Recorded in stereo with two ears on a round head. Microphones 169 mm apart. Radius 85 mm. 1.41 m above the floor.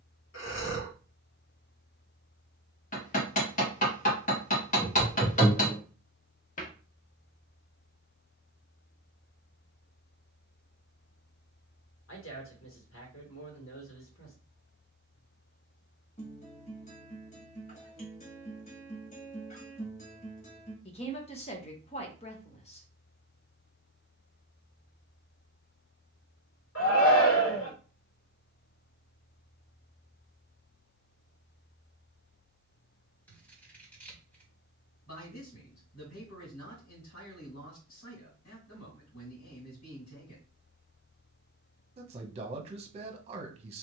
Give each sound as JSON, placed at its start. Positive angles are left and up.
{"t": 0.3, "sound": "breathing", "side_deg": 75, "distance_m": 2.0}
{"t": 2.9, "sound": "hammering", "side_deg": 40, "distance_m": 1.9}
{"t": 4.8, "sound": "laughter", "side_deg": 35, "distance_m": 3.0}
{"t": 6.6, "sound": "a cupboard door", "side_deg": 45, "distance_m": 1.0}
{"t": 12.1, "sound": "a man speaking", "side_deg": 80, "distance_m": 2.5}
{"t": 16.2, "sound": "a guitar", "side_deg": 40, "distance_m": 1.6}
{"t": 20.9, "sound": "a woman speaking", "side_deg": 35, "distance_m": 1.1}
{"t": 26.8, "sound": "a shout", "side_deg": 75, "distance_m": 2.5}
{"t": 33.3, "sound": "scissors", "side_deg": 10, "distance_m": 2.0}
{"t": 35.1, "sound": "a man speaking", "side_deg": 85, "distance_m": 2.5}
{"t": 42.0, "sound": "a man speaking", "side_deg": -35, "distance_m": 1.1}